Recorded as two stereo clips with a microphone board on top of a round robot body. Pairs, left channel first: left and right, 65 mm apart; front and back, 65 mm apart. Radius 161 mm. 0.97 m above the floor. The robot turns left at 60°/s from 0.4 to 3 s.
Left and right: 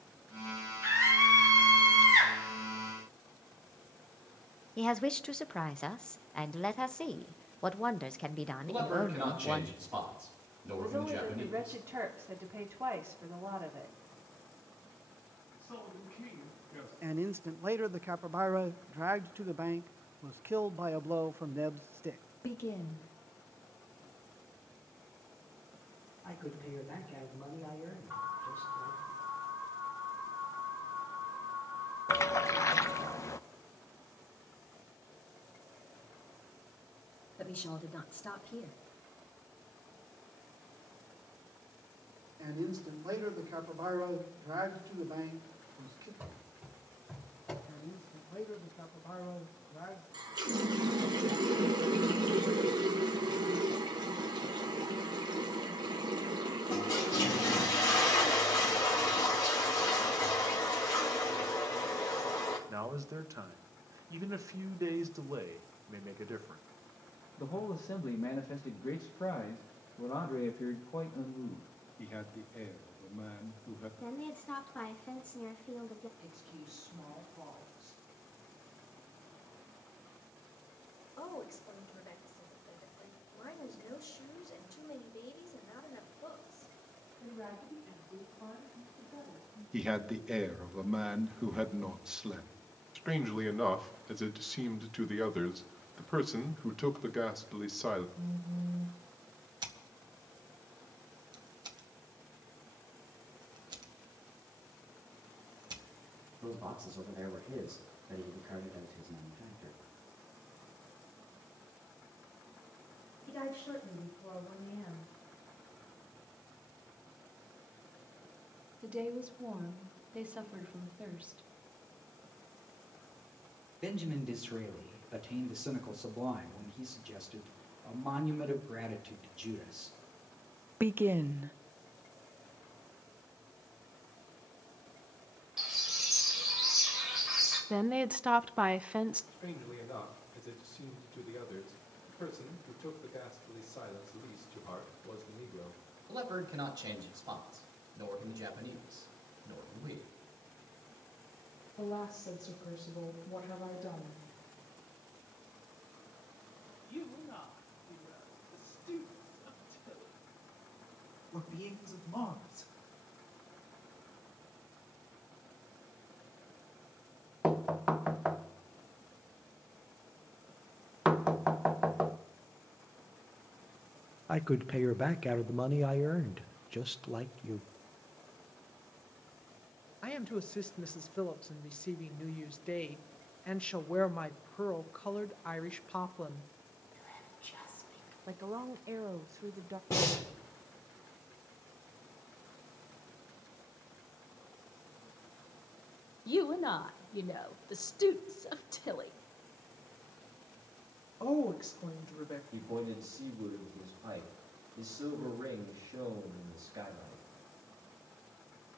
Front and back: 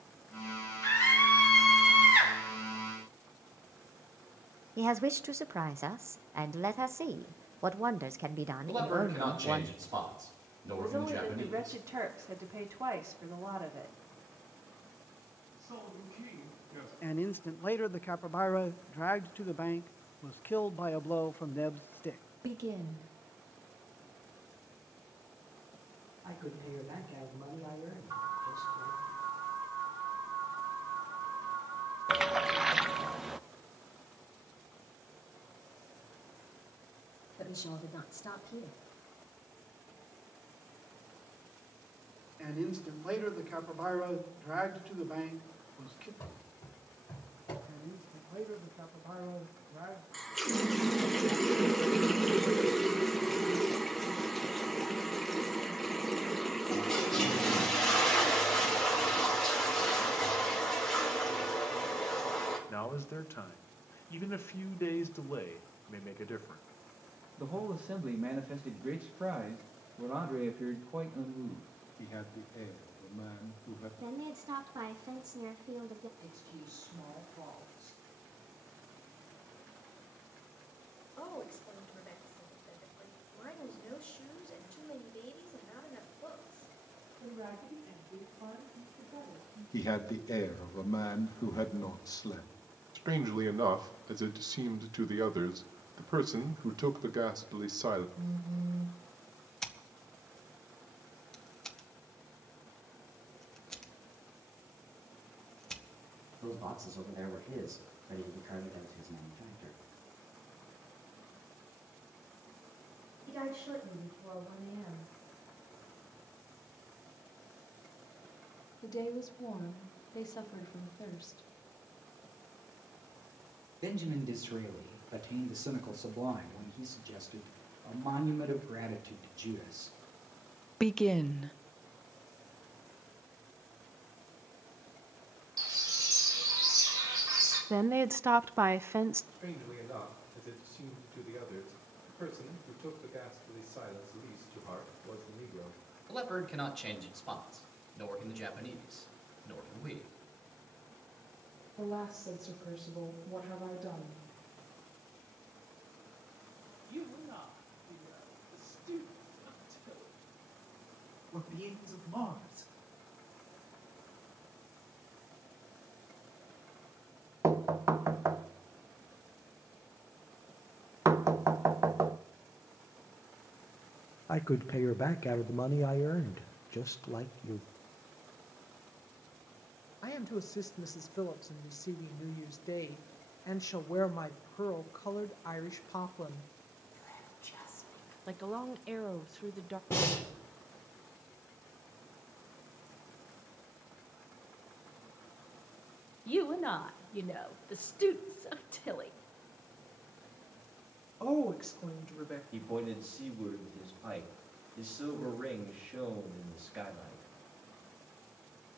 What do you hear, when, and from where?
0.8 s a scream: 40° right, 8.5 m; by 2.3 s 130° right, 8.5 m
4.8 s a woman speaking: 165° left, 0.7 m
8.7 s a man speaking: 160° right, 8 m
10.8 s a woman speaking: 140° right, 2 m
15.6 s a man speaking: 155° left, 8.5 m
17.0 s a man speaking: 50° right, 0.5 m
22.4 s a woman speaking: 140° left, 1.0 m
26.2 s a man speaking: 155° left, 6 m
28.1 s an alarm: 160° right, 10 m
32.1 s a splash: 100° left, 0.6 m
37.4 s a woman speaking: 25° left, 2 m
42.4 s a man speaking: 105° right, 2.5 m
46.2 s running footsteps: 35° right, 1.9 m; by 47.5 s 20° left, 2 m
47.6 s a man speaking: 140° left, 1.3 m
50.1 s a running tap: 90° right, 0.8 m
56.7 s a toilet flushing: 80° left, 3 m
62.7 s a man speaking: 50° right, 1.1 m
67.4 s a man speaking: 120° left, 1.3 m
72.0 s a man speaking: 30° left, 1.9 m
74.0 s a woman speaking: 160° left, 1.6 m
76.2 s a woman speaking: 170° right, 10 m
81.2 s a woman speaking: 70° left, 3 m
87.2 s a woman speaking: 170° left, 7.5 m
89.7 s a man speaking: 10° right, 1.3 m
93.0 s a man speaking: straight behind, 1.0 m
98.2 s a phone buzzing: 155° right, 0.6 m
99.6 s scissors: 80° right, 1.1 m
106.4 s a man speaking: 160° right, 7 m
113.3 s a woman speaking: 140° left, 5 m
118.8 s a woman speaking: 20° right, 1.5 m
123.8 s a man speaking: 170° right, 3 m
130.8 s a woman speaking: 75° right, 0.5 m
135.6 s a bird: 175° right, 3.5 m
137.7 s a woman speaking: 155° right, 0.5 m
139.3 s a man speaking: 125° left, 5.5 m
146.1 s a man speaking: 90° right, 3.5 m
151.8 s a woman speaking: 100° left, 4.5 m
156.8 s a woman speaking: 145° left, 2.5 m
161.3 s a man speaking: 120° left, 2.5 m
167.4 s knocking: 160° right, 0.6 m
174.3 s a man speaking: straight ahead, 0.7 m
180.0 s a woman speaking: 15° left, 0.8 m
186.9 s whispering: 35° left, 1.0 m
188.3 s a woman speaking: 95° right, 0.7 m
189.9 s breathing: 50° left, 3.5 m
196.3 s a woman speaking: 65° left, 0.7 m
201.2 s a woman speaking: 80° left, 1.8 m
202.5 s a man speaking: 120° right, 6.5 m